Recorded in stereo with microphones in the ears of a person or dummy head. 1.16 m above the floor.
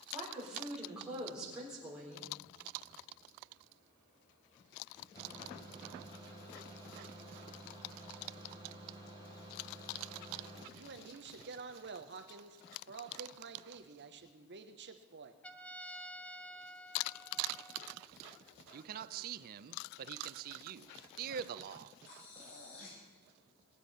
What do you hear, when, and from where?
0.1 s a woman speaking: 5° right (ahead or behind), 4.5 m
5.1 s a microwave: 20° left (ahead or behind), 4.5 m
10.8 s a man speaking: 55° right (ahead or behind), 1.1 m
15.4 s a trumpet: 10° left (ahead or behind), 0.7 m
18.7 s a man speaking: 50° right (ahead or behind), 0.6 m
22.1 s breathing: 85° left, 4.5 m